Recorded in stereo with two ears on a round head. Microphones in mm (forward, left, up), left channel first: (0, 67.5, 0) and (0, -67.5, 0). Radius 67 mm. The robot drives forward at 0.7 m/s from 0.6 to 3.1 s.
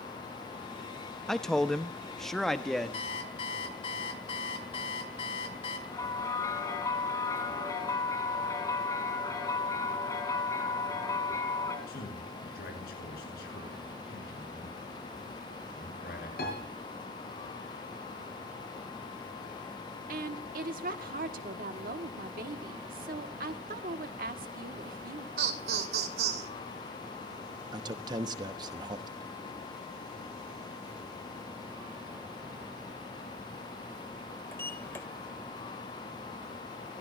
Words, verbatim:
I told him. Sure I did. And it is rather hard to go down low with my baby, so I thought I would ask you if you... I took ten steps and halted.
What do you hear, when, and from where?
1.3 s a man speaking: 5° left (ahead or behind), 0.6 m; by 3.0 s centre (ahead or behind), 1.1 m
2.9 s an alarm clock: 45° left (ahead or behind), 1.9 m; by 5.8 s 40° left (ahead or behind), 2 m
5.9 s a bell: 20° left (ahead or behind), 2 m
11.9 s a man speaking: 75° left (ahead or behind), 7.5 m
16.4 s a piano: 70° left (ahead or behind), 5.5 m
20.1 s a woman speaking: 65° right (ahead or behind), 1.3 m
25.4 s laughter: 75° right (ahead or behind), 2.5 m
27.7 s a man speaking: 30° right (ahead or behind), 0.8 m
34.5 s a sliding door: 15° left (ahead or behind), 1.0 m